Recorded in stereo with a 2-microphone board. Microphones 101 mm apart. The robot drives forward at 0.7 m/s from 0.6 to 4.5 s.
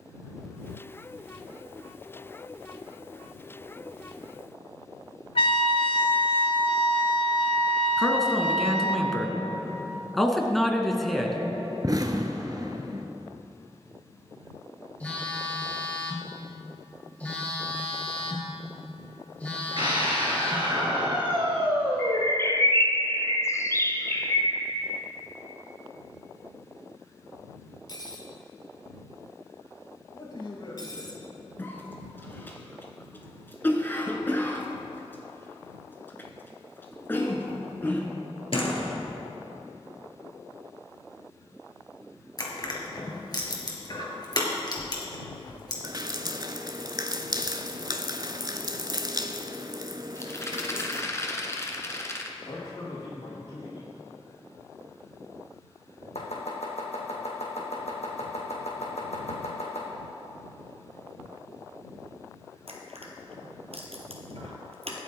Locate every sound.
5.3 s a trumpet: 60° left (ahead or behind), 0.7 m
8.0 s a man speaking: centre (ahead or behind), 1.4 m
11.8 s an explosion: 40° right (ahead or behind), 0.9 m
15.0 s a phone buzzing: 15° left (ahead or behind), 2.5 m
19.8 s a scream: 45° right (ahead or behind), 2 m
22.0 s a bird: 25° left (ahead or behind), 0.7 m
27.9 s cutlery clinking: 40° left (ahead or behind), 1.5 m
30.1 s a man speaking: 45° left (ahead or behind), 3 m
31.6 s a cough: 20° left (ahead or behind), 1.3 m
38.5 s a door slam: 60° left (ahead or behind), 2 m
42.4 s crushing: 40° left (ahead or behind), 2 m
45.8 s dripping: 40° right (ahead or behind), 0.7 m
50.2 s a rattle: 25° left (ahead or behind), 1.3 m
52.4 s a man speaking: 50° left (ahead or behind), 4.5 m
56.1 s chopping: 80° left, 2.5 m
62.7 s crushing: 70° right (ahead or behind), 1.7 m